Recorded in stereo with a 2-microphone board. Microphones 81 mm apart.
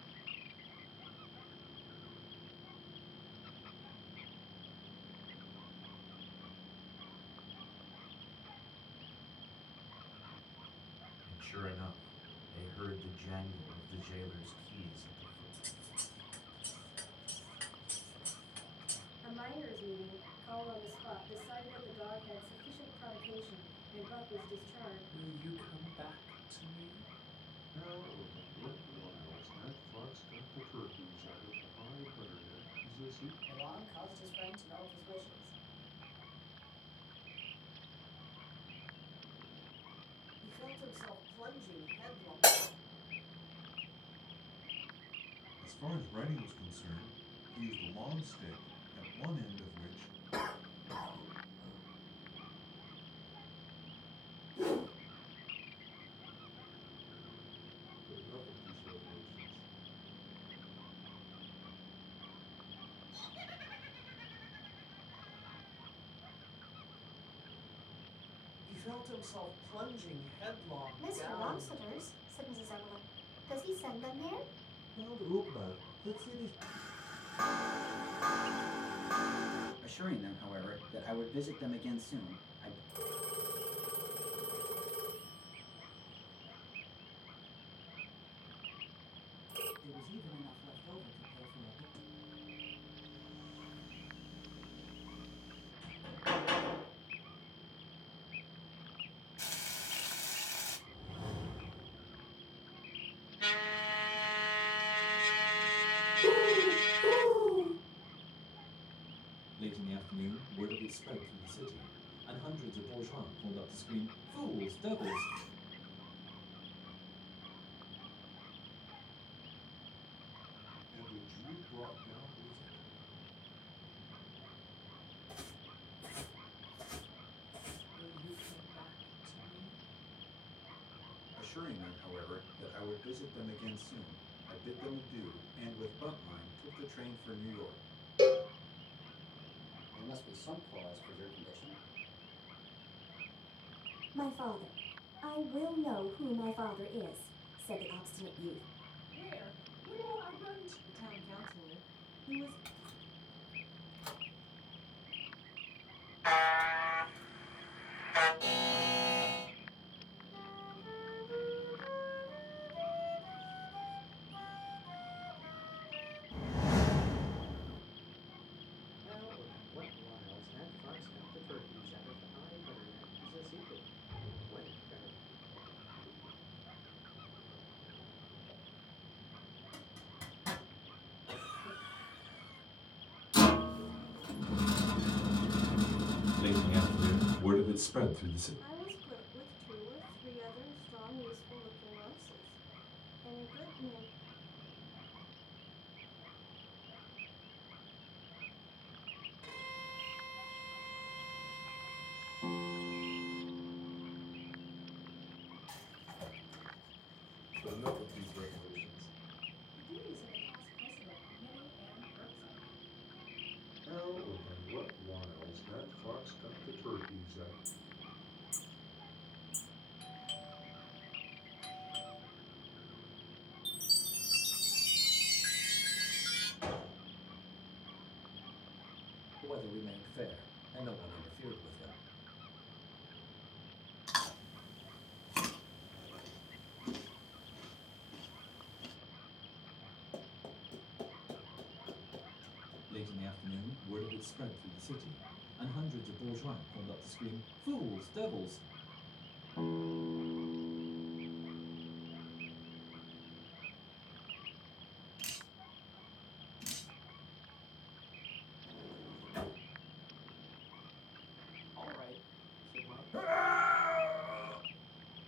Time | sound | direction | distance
11.3 | a man speaking | 20° left (ahead or behind) | 2.5 m
15.5 | scissors | 25° left (ahead or behind) | 1.5 m
19.2 | a woman speaking | 10° left (ahead or behind) | 1.4 m
25.1 | a woman speaking | 20° right (ahead or behind) | 1.0 m
27.7 | a man speaking | 15° left (ahead or behind) | 1.9 m
33.5 | a man speaking | centre (ahead or behind) | 1.6 m
40.4 | a woman speaking | 15° left (ahead or behind) | 1.4 m
42.4 | breaking glass | 55° left (ahead or behind) | 1.8 m
45.6 | a man speaking | 15° left (ahead or behind) | 1.7 m
50.3 | a cough | 5° left (ahead or behind) | 1.0 m
54.5 | a whoosh | 30° left (ahead or behind) | 1.4 m
58.1 | a man speaking | 10° left (ahead or behind) | 1.4 m
63.1 | laughter | 10° right (ahead or behind) | 1.5 m
68.7 | a woman speaking | 5° right (ahead or behind) | 1.2 m
71.0 | a woman speaking | 40° left (ahead or behind) | 2.5 m
75.0 | a man speaking | 40° right (ahead or behind) | 1.2 m
76.6 | a chime | 10° right (ahead or behind) | 0.7 m
79.8 | a man speaking | 10° left (ahead or behind) | 1.8 m
82.9 | a phone ringing | 30° left (ahead or behind) | 0.7 m
89.8 | a man speaking | 10° left (ahead or behind) | 1.9 m
91.9 | a microwave | 20° left (ahead or behind) | 1.6 m
95.8 | hammering | 60° left (ahead or behind) | 2 m
99.4 | frying | 40° left (ahead or behind) | 0.6 m
100.9 | a whoosh | 85° right | 0.8 m
103.4 | a trumpet | 55° left (ahead or behind) | 1.6 m
106.2 | a bird | 25° left (ahead or behind) | 1.0 m
109.6 | a man speaking | 10° left (ahead or behind) | 1.0 m
115.0 | a cat meowing | 5° right (ahead or behind) | 0.8 m
120.9 | a man speaking | 20° left (ahead or behind) | 1.4 m
125.3 | footsteps | 15° right (ahead or behind) | 0.6 m
127.9 | a woman speaking | 10° left (ahead or behind) | 1.8 m
131.4 | a man speaking | 45° left (ahead or behind) | 2 m
138.2 | a cowbell | 80° right | 0.6 m
139.9 | a man speaking | 40° left (ahead or behind) | 1.2 m
144.1 | a woman speaking | 30° right (ahead or behind) | 1.2 m
149.1 | a woman speaking | 30° left (ahead or behind) | 1.1 m
150.9 | a woman speaking | 25° left (ahead or behind) | 2 m
152.7 | a camera shutter | 10° right (ahead or behind) | 1.2 m
156.2 | a buzzer | 25° left (ahead or behind) | 1.2 m
158.4 | a buzzer | 35° left (ahead or behind) | 1.8 m
160.3 | a flute | 50° left (ahead or behind) | 0.8 m
166.3 | a whoosh | 45° left (ahead or behind) | 0.5 m
169.0 | a man speaking | 30° left (ahead or behind) | 1.5 m
174.1 | a splash | 25° left (ahead or behind) | 1.1 m
179.7 | a zipper | 30° left (ahead or behind) | 1.9 m
181.3 | a cough | 30° left (ahead or behind) | 2.0 m
183.3 | a rattle | 65° left (ahead or behind) | 0.6 m
186.4 | a man speaking | 20° left (ahead or behind) | 1.5 m
188.6 | a woman speaking | 30° left (ahead or behind) | 1.5 m
199.4 | a violin | 25° left (ahead or behind) | 2 m
202.4 | a guitar | 30° right (ahead or behind) | 0.9 m
205.7 | a rattle | 25° left (ahead or behind) | 1.9 m
207.6 | a man speaking | 25° left (ahead or behind) | 1.4 m
209.8 | a woman speaking | 40° left (ahead or behind) | 1.9 m
213.8 | a man speaking | 25° left (ahead or behind) | 2.0 m
217.7 | hammering | 35° left (ahead or behind) | 1.0 m
220.0 | a doorbell | 5° left (ahead or behind) | 1.4 m
223.7 | a chime | 70° left (ahead or behind) | 0.9 m
226.6 | a gunshot | 25° left (ahead or behind) | 1.4 m
229.4 | a man speaking | 35° left (ahead or behind) | 1.1 m
234.1 | chewing | centre (ahead or behind) | 0.7 m
240.1 | running footsteps | 65° left (ahead or behind) | 0.8 m
242.9 | a man speaking | 10° left (ahead or behind) | 1.9 m
249.6 | a guitar | 45° left (ahead or behind) | 0.5 m
255.2 | dripping | 5° left (ahead or behind) | 0.7 m
258.6 | a sliding door | 35° left (ahead or behind) | 1.9 m
261.8 | a woman speaking | 20° left (ahead or behind) | 1.7 m
263.1 | a scream | 25° left (ahead or behind) | 1.0 m